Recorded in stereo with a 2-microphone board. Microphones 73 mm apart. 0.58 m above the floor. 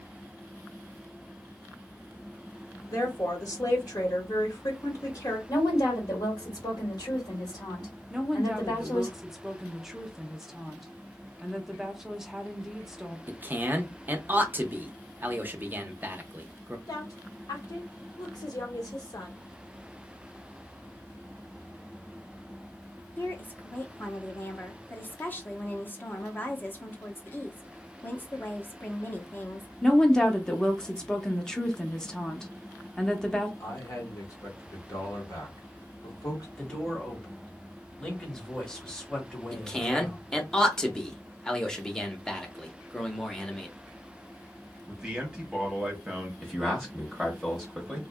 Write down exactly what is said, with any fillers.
Therefore, the slave trader very frequently carried... No one doubted that Wilkes had spoken the truth in his taunt. No one doubted that, that Wilkes had spoken the truth in his taunt, and that the bachelors had indeed stolen... It can, and ought to be, Alyosha began emphatically. Doubt, acting, looks as young as his son. Here is great quantity of amber, but especially when any storm arises from towards the east, whence the waves bring many things. No one doubted that Wilkes had spoken the truth in his taunt, and that the bat... I hadn't expected a dollar back. But folks, the door opened. Lincoln's voice was swept away. It can, and ought to be, Alyosha began emphatically, growing more animated. With the empty bottle I found... If you ask me, cried Phyllis quickly.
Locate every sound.
2.9 s a woman speaking: 55° left (ahead or behind), 1.8 m
5.5 s a woman speaking: 60° left (ahead or behind), 2 m
8.1 s a woman speaking: 5° right (ahead or behind), 0.7 m
13.3 s a man speaking: 25° right (ahead or behind), 0.6 m
16.9 s a woman speaking: 60° left (ahead or behind), 1.4 m
23.2 s a woman speaking: 25° left (ahead or behind), 0.8 m
29.8 s a woman speaking: 10° left (ahead or behind), 0.7 m
33.6 s a man speaking: 50° left (ahead or behind), 1.7 m
36.6 s a man speaking: 10° left (ahead or behind), 1.5 m
39.5 s a man speaking: 10° left (ahead or behind), 0.8 m
44.9 s a man speaking: 10° right (ahead or behind), 1.1 m
46.4 s a man speaking: centre (ahead or behind), 1.1 m